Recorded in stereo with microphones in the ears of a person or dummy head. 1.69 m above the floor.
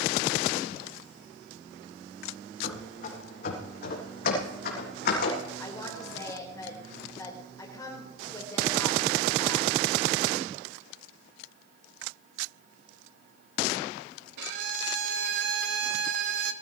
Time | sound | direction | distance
2.6 | running footsteps | 50° left (ahead or behind) | 3.5 m
5.6 | a woman speaking | 20° left (ahead or behind) | 3 m
14.4 | a violin | 70° right (ahead or behind) | 1.0 m